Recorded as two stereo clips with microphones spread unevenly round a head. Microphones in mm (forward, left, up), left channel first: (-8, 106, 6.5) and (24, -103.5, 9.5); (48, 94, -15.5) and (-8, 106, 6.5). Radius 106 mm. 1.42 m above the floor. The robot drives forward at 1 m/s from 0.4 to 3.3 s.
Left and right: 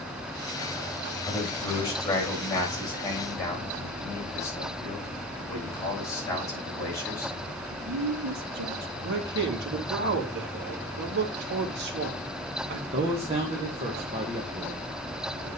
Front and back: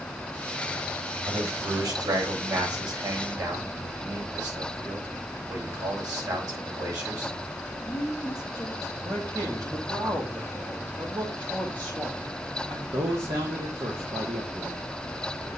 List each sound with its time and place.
1.3 s a man speaking: 170° left, 5.5 m; by 7.3 s 175° left, 7.5 m
7.7 s a woman speaking: 90° right, 1.6 m
9.0 s a man speaking: 125° right, 3 m
12.9 s a man speaking: 145° right, 1.7 m